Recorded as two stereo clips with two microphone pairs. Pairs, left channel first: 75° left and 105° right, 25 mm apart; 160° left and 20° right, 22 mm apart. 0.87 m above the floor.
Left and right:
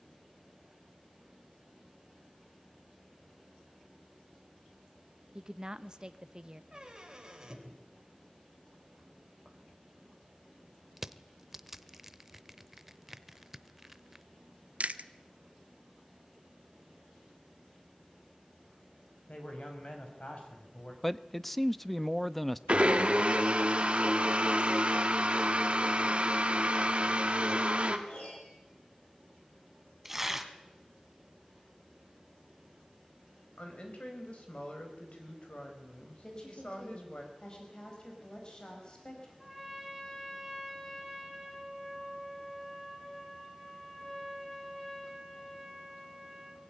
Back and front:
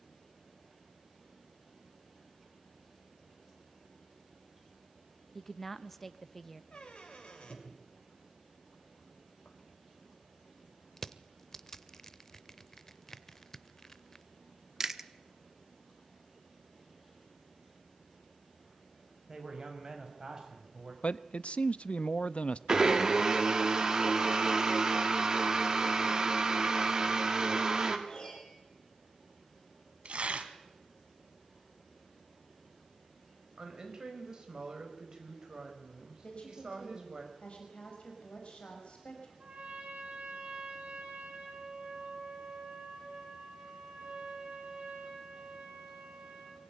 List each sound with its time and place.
5.3 s a woman speaking: 130° right, 0.8 m
6.7 s a squeak: 170° right, 3 m
11.0 s crushing: 170° right, 0.6 m
14.8 s chewing: 90° right, 0.9 m
19.3 s a man speaking: 40° left, 5 m
21.0 s a man speaking: 150° left, 0.6 m
22.7 s a blender: 75° right, 2 m
28.1 s a piano: 105° left, 8.5 m
30.1 s tearing paper: 35° right, 1.5 m
33.6 s a woman speaking: 35° left, 4.5 m
36.2 s a woman speaking: 125° left, 5.5 m
39.4 s a trumpet: 15° right, 7.5 m